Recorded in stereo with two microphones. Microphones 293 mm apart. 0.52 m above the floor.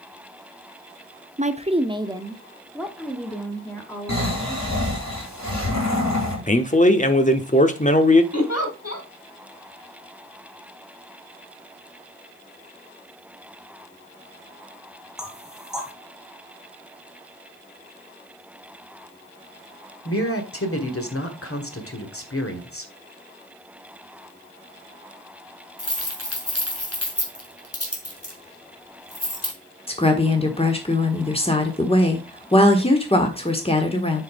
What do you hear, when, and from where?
1.4 s a woman speaking: 25° right (ahead or behind), 0.7 m; by 4.6 s 10° left (ahead or behind), 1.9 m
4.1 s snoring: 80° left, 4.5 m
6.5 s a man speaking: 25° left (ahead or behind), 0.9 m
8.3 s a giggle: 65° left (ahead or behind), 1.8 m
15.2 s knocking: centre (ahead or behind), 2.5 m
20.1 s a man speaking: 55° left (ahead or behind), 1.9 m
25.8 s keys jangling: 60° left (ahead or behind), 2 m
29.9 s a woman speaking: 20° left (ahead or behind), 1.4 m